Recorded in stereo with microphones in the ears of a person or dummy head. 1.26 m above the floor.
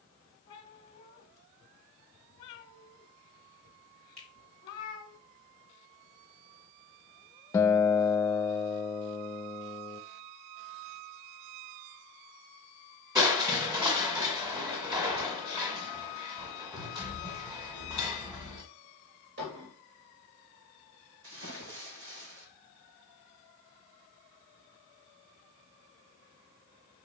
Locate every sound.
0.5 s a cat meowing: 20° left (ahead or behind), 1.2 m
4.2 s a finger snap: 40° right (ahead or behind), 1.9 m
7.5 s a guitar: 10° left (ahead or behind), 0.5 m
13.2 s crushing: 15° right (ahead or behind), 1.9 m
19.4 s dishes clattering: 70° right (ahead or behind), 4 m
21.2 s a splash: 70° right (ahead or behind), 1.8 m